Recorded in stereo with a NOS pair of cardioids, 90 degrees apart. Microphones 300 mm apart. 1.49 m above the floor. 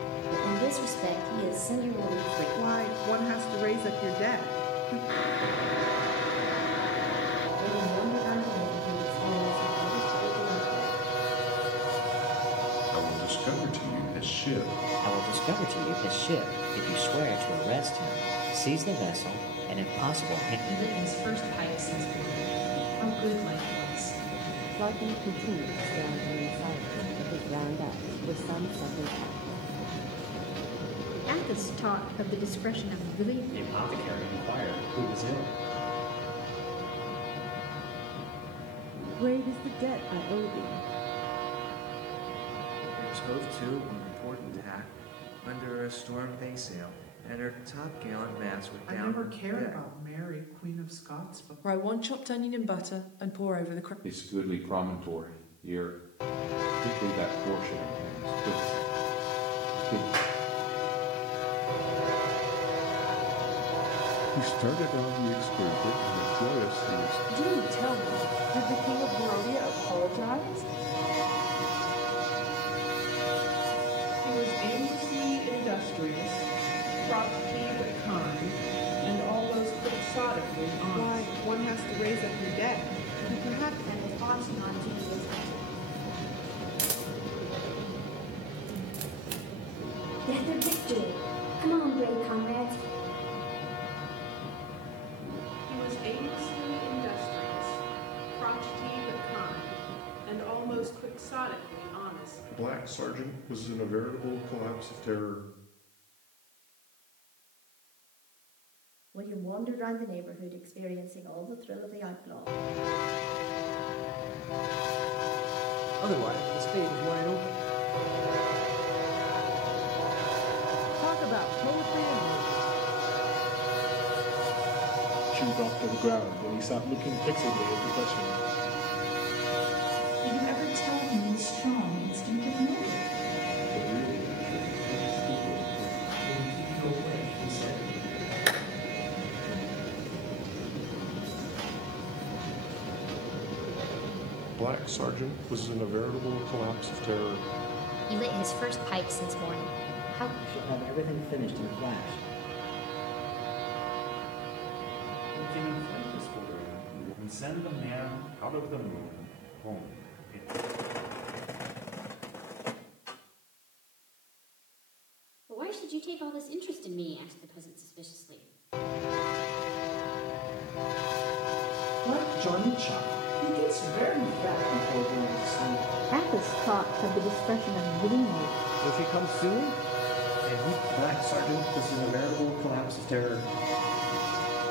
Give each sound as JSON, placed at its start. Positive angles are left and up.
{"t": 0.3, "sound": "a woman speaking", "azimuth_deg": -45, "distance_m": 2.5}
{"t": 2.6, "sound": "a woman speaking", "azimuth_deg": 40, "distance_m": 1.4}
{"t": 5.1, "sound": "boiling", "azimuth_deg": 45, "distance_m": 0.9}
{"t": 7.6, "sound": "a woman speaking", "azimuth_deg": -50, "distance_m": 3.0}
{"t": 12.9, "sound": "a man speaking", "azimuth_deg": 55, "distance_m": 3.0}
{"t": 15.0, "sound": "a man speaking", "azimuth_deg": -25, "distance_m": 1.3}
{"t": 20.7, "sound": "a woman speaking", "azimuth_deg": -60, "distance_m": 5.5}
{"t": 24.8, "sound": "a woman speaking", "azimuth_deg": -20, "distance_m": 0.6}
{"t": 31.3, "sound": "a woman speaking", "azimuth_deg": 45, "distance_m": 1.9}
{"t": 33.5, "sound": "a man speaking", "azimuth_deg": -35, "distance_m": 5.0}
{"t": 39.2, "sound": "a woman speaking", "azimuth_deg": -40, "distance_m": 0.6}
{"t": 43.0, "sound": "a man speaking", "azimuth_deg": -50, "distance_m": 2.0}
{"t": 48.9, "sound": "a woman speaking", "azimuth_deg": -60, "distance_m": 4.5}
{"t": 51.6, "sound": "a woman speaking", "azimuth_deg": 40, "distance_m": 1.2}
{"t": 54.0, "sound": "a man speaking", "azimuth_deg": -20, "distance_m": 1.8}
{"t": 60.1, "sound": "a clap", "azimuth_deg": -15, "distance_m": 4.5}
{"t": 64.3, "sound": "a man speaking", "azimuth_deg": 45, "distance_m": 0.6}
{"t": 67.3, "sound": "a woman speaking", "azimuth_deg": 10, "distance_m": 3.5}
{"t": 74.2, "sound": "a woman speaking", "azimuth_deg": -25, "distance_m": 5.5}
{"t": 81.0, "sound": "a woman speaking", "azimuth_deg": 30, "distance_m": 2.0}
{"t": 83.9, "sound": "a woman speaking", "azimuth_deg": -65, "distance_m": 4.5}
{"t": 86.8, "sound": "a camera shutter", "azimuth_deg": -60, "distance_m": 1.9}
{"t": 90.3, "sound": "a woman speaking", "azimuth_deg": -35, "distance_m": 4.0}
{"t": 95.7, "sound": "a woman speaking", "azimuth_deg": -60, "distance_m": 4.0}
{"t": 102.5, "sound": "a man speaking", "azimuth_deg": 45, "distance_m": 1.8}
{"t": 109.1, "sound": "a woman speaking", "azimuth_deg": -35, "distance_m": 3.5}
{"t": 116.0, "sound": "a man speaking", "azimuth_deg": -10, "distance_m": 1.7}
{"t": 121.0, "sound": "a woman speaking", "azimuth_deg": 50, "distance_m": 0.6}
{"t": 125.3, "sound": "a man speaking", "azimuth_deg": 5, "distance_m": 2.5}
{"t": 130.2, "sound": "a woman speaking", "azimuth_deg": -45, "distance_m": 4.5}
{"t": 133.7, "sound": "a man speaking", "azimuth_deg": -30, "distance_m": 4.5}
{"t": 136.3, "sound": "a man speaking", "azimuth_deg": -65, "distance_m": 7.5}
{"t": 138.5, "sound": "a clap", "azimuth_deg": -45, "distance_m": 2.5}
{"t": 144.5, "sound": "a man speaking", "azimuth_deg": -20, "distance_m": 1.5}
{"t": 148.1, "sound": "a woman speaking", "azimuth_deg": 0, "distance_m": 1.7}
{"t": 150.4, "sound": "a man speaking", "azimuth_deg": 30, "distance_m": 2.5}
{"t": 155.4, "sound": "a man speaking", "azimuth_deg": -50, "distance_m": 5.5}
{"t": 160.5, "sound": "a rattle", "azimuth_deg": 10, "distance_m": 1.0}
{"t": 165.5, "sound": "a woman speaking", "azimuth_deg": -20, "distance_m": 5.0}
{"t": 172.1, "sound": "a man speaking", "azimuth_deg": -20, "distance_m": 3.5}
{"t": 176.1, "sound": "a woman speaking", "azimuth_deg": -10, "distance_m": 0.9}
{"t": 178.8, "sound": "a man speaking", "azimuth_deg": 35, "distance_m": 0.6}
{"t": 180.9, "sound": "a man speaking", "azimuth_deg": 30, "distance_m": 2.5}